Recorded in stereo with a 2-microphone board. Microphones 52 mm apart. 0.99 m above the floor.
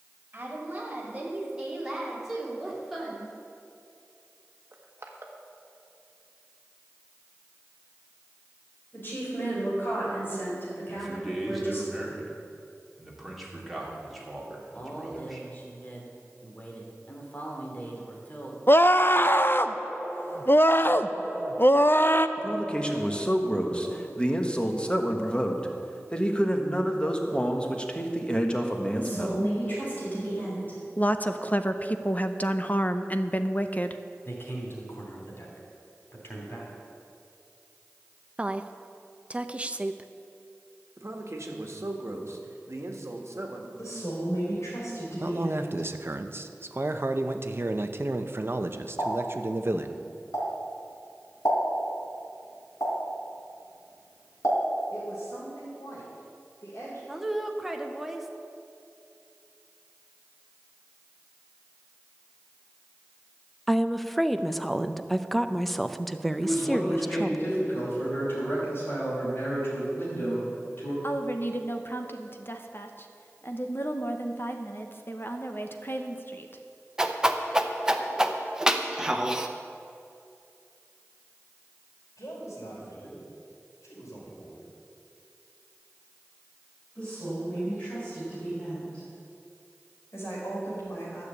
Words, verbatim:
Adam lad, then he's a lad too. What fun. The chief men were caught and sent to the capital. Two days to America, and the prince forgot his father and his brothers. All day she did and waited, and the following days were filled. The provocation was so gross, the insult so unprovoked, that he could have none of those qualms which take the edge off a man's mouth. Solely be trusted to the end. Lots of clever people have done harm and been wicked. They came to the corner of the deck, but turned back. Five. Turkish soup. The provocation was so gross, the insult so unprovoked. The soul may be trusted to Not long after this occurrence, Squire Hardy went to hear an itinerant phrenologist who lectured in the village. I am afraid, Miss Holland, I've got myself into very serious trouble. It was difficult for her to reconcile her marriage with Window to... Oliver needed no prompting to dispatch, and in little more than five minutes they were on their way to Craven Street. Ow. That was not offended. She was on board. The soul may be trusted to the end. As I opened my eyes,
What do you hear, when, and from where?
0.3 s a woman speaking: 40° right (ahead or behind), 3 m; by 3.3 s 5° left (ahead or behind), 4 m
4.7 s crushing: 50° right (ahead or behind), 1.4 m
8.9 s a woman speaking: 40° left (ahead or behind), 5 m
10.9 s a man speaking: centre (ahead or behind), 2.5 m
14.8 s a man speaking: 30° left (ahead or behind), 2.5 m
18.7 s a scream: 45° left (ahead or behind), 0.5 m
22.4 s a man speaking: 20° left (ahead or behind), 1.3 m
29.0 s a woman speaking: 35° left (ahead or behind), 5.5 m
31.0 s a woman speaking: 30° left (ahead or behind), 0.6 m
34.2 s a man speaking: 50° left (ahead or behind), 3 m
38.4 s a woman speaking: 25° right (ahead or behind), 0.6 m
41.0 s a man speaking: 60° right (ahead or behind), 1.6 m
43.8 s a woman speaking: 70° left (ahead or behind), 3 m
45.2 s a man speaking: 50° right (ahead or behind), 0.7 m
49.0 s a pop: 75° left (ahead or behind), 3 m
54.9 s a woman speaking: 65° left (ahead or behind), 3 m
57.1 s a woman speaking: 5° right (ahead or behind), 1.2 m
63.7 s a woman speaking: 5° left (ahead or behind), 0.5 m
66.4 s a man speaking: 40° left (ahead or behind), 5.5 m
71.0 s a woman speaking: 45° left (ahead or behind), 1.0 m
77.0 s a whoosh: 15° right (ahead or behind), 0.7 m
82.2 s a man speaking: 80° left, 5 m
87.0 s a woman speaking: 25° left (ahead or behind), 5 m
90.1 s a woman speaking: 55° left (ahead or behind), 5 m